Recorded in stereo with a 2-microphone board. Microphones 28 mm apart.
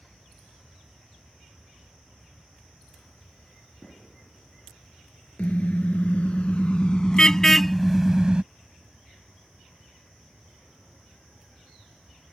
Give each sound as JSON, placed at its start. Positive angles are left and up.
{"t": 5.4, "sound": "a car horn", "side_deg": 55}